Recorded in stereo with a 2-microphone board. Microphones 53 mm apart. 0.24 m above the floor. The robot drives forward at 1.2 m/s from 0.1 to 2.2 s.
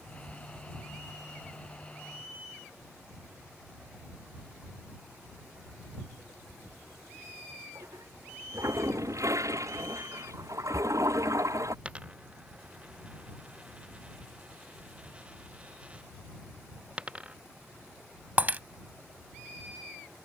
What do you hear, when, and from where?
6.5 s a toilet flushing: 75° right (ahead or behind)
11.8 s a dropped coin: 25° right (ahead or behind)
18.4 s breaking glass: 35° right (ahead or behind)